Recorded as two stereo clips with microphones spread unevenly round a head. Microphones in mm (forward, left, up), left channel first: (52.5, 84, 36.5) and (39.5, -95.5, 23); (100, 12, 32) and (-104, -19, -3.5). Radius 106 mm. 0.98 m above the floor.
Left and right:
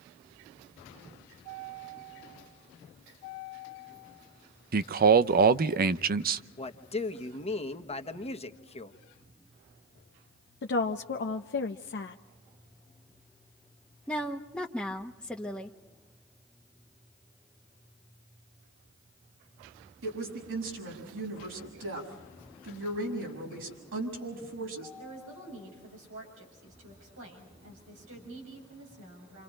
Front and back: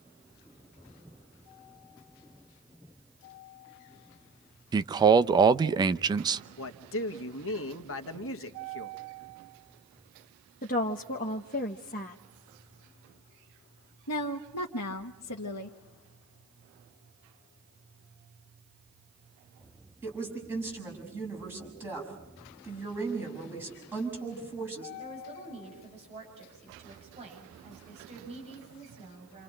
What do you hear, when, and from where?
4.7 s a man speaking: 110° right, 0.7 m
6.6 s a man speaking: 30° left, 1.5 m
10.6 s a woman speaking: 65° left, 0.8 m
14.1 s a woman speaking: straight ahead, 1.2 m
20.0 s a woman speaking: 90° right, 6 m
25.0 s a woman speaking: 110° right, 7.5 m